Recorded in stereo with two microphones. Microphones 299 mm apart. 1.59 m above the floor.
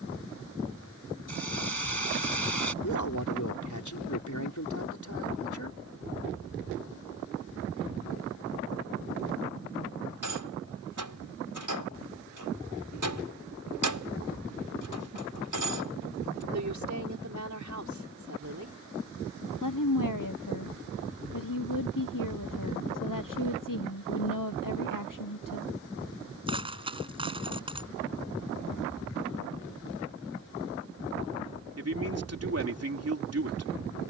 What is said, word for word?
We all want the old patching and repairing from time to time, Roger. So you're staying at the manor house, said Lily. Let him wary of her, but he would be here with her, so that she would see him, would know of every action he took. If he means to do anything, he'll do it.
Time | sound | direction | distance
1.3 | a hiss | 80° left | ?
2.8 | a man speaking | 65° left (ahead or behind) | ?
10.2 | a rattle | 75° right (ahead or behind) | ?
16.5 | a woman speaking | 60° right (ahead or behind) | ?
19.6 | a woman speaking | 85° left | ?
26.5 | a dropped coin | 15° right (ahead or behind) | ?
31.8 | a man speaking | 50° right (ahead or behind) | ?